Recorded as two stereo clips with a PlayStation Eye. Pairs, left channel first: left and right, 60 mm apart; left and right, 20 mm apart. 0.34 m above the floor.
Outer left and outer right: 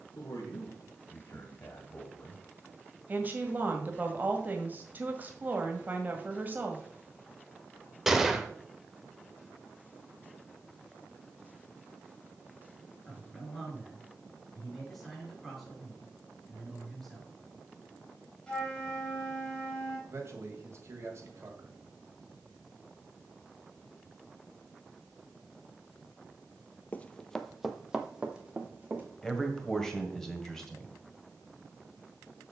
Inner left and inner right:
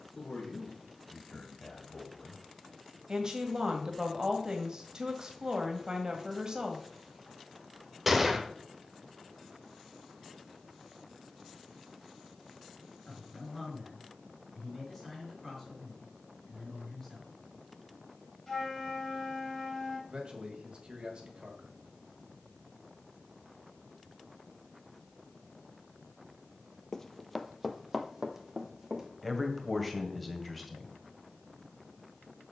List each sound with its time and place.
0.1 s a man speaking: 70° left (ahead or behind), 3.5 m; by 2.4 s 15° left (ahead or behind), 1.5 m
3.1 s a woman speaking: 30° right (ahead or behind), 1.9 m
8.1 s a gunshot: 5° right (ahead or behind), 1.0 m
13.1 s a man speaking: centre (ahead or behind), 5.5 m
18.5 s a flute: 15° left (ahead or behind), 5 m
20.1 s a man speaking: 45° right (ahead or behind), 1.8 m
26.9 s running footsteps: 25° left (ahead or behind), 0.6 m; by 29.1 s 20° right (ahead or behind), 1.7 m
29.2 s a man speaking: 10° left (ahead or behind), 1.9 m